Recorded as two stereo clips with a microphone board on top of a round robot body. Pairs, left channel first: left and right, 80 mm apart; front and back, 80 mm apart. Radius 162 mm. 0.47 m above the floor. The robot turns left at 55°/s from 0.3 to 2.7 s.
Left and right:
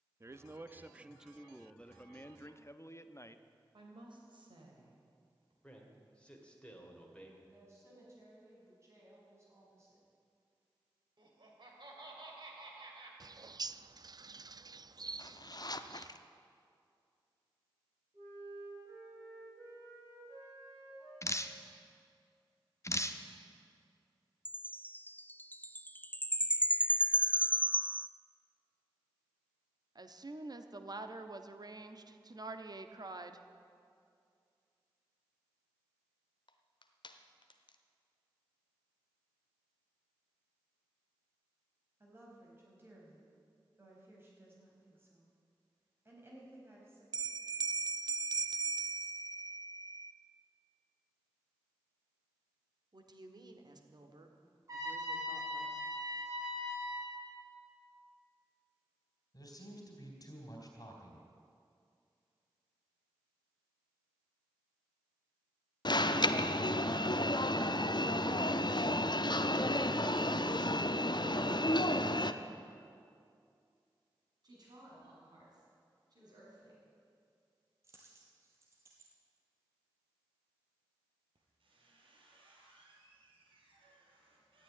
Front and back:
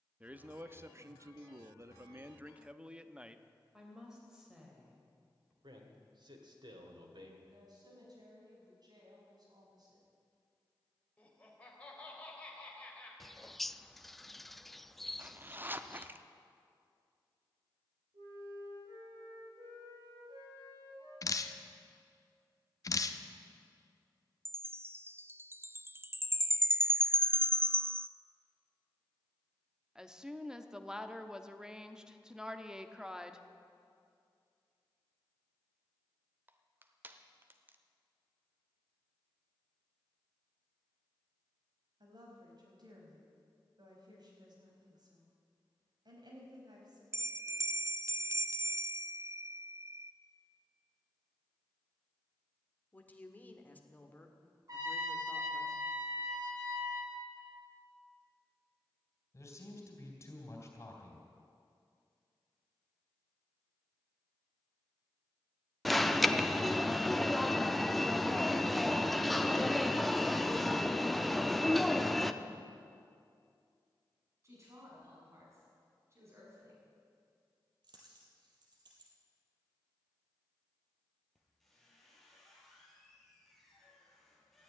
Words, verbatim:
There is no exception to the rule that if a man drink heavily at night, I must say. Rick, sit still and obey me. The cemetery of the jail is opposite. As soon as the ladder was arranged, Thénardier cried, I love Rachel dearly, though I fear she does not think so. And anything I've said... What do you mean? Asked Milburgh, a grisly thought thought. There seems to be too much talking. She trod upon hearts. She was earthly.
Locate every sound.
0.2 s a man speaking: 120° right, 0.9 m; by 3.5 s 110° left, 0.9 m
3.7 s a woman speaking: 95° right, 3.5 m
5.6 s a man speaking: 165° left, 2.5 m
7.5 s a woman speaking: 145° right, 5 m
11.2 s laughter: 75° right, 3.5 m
13.2 s a bird: 90° right, 0.5 m
15.2 s a zipper: 115° left, 0.7 m
18.1 s a flute: 150° right, 6.5 m
21.2 s dripping: 40° left, 0.9 m
24.4 s a chime: 140° left, 0.6 m
29.9 s a woman speaking: 100° right, 1.1 m
36.5 s crushing: 115° left, 0.9 m
42.0 s a woman speaking: 150° right, 4.5 m
47.1 s a bell: 125° right, 0.6 m
52.9 s a woman speaking: 70° right, 1.9 m
54.7 s a trumpet: 140° right, 5 m
59.3 s a man speaking: 50° left, 3.5 m
65.8 s an alarm: 90° left, 0.7 m
74.4 s a woman speaking: 125° right, 6 m
77.8 s a dropped coin: 150° right, 2.5 m
81.3 s a squeak: 90° right, 2.5 m